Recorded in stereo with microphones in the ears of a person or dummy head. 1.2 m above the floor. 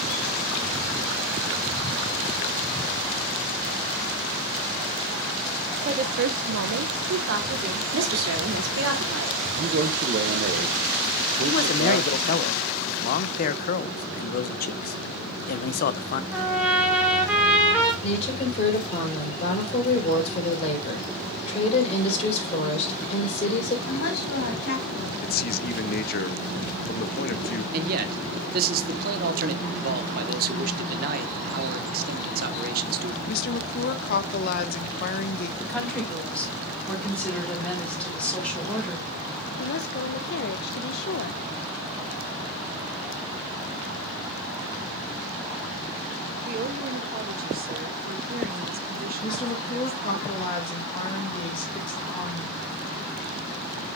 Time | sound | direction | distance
5.8 | a woman speaking | 30° right (ahead or behind) | 0.6 m
7.9 | a woman speaking | 85° right | 2.5 m
9.5 | a man speaking | 50° right (ahead or behind) | 0.7 m
11.5 | a man speaking | 50° left (ahead or behind) | 0.6 m
16.3 | a trumpet | 5° right (ahead or behind) | 2 m
18.0 | a woman speaking | 35° left (ahead or behind) | 4 m
23.9 | a woman speaking | 85° left | 2.5 m
25.2 | a man speaking | 50° left (ahead or behind) | 0.8 m
27.7 | a man speaking | 50° right (ahead or behind) | 1.2 m
33.3 | a woman speaking | 55° left (ahead or behind) | 0.8 m
35.6 | a woman speaking | 10° left (ahead or behind) | 4 m
39.6 | a woman speaking | 55° left (ahead or behind) | 0.6 m
46.5 | a woman speaking | 45° right (ahead or behind) | 0.8 m
49.2 | a woman speaking | 30° left (ahead or behind) | 1.3 m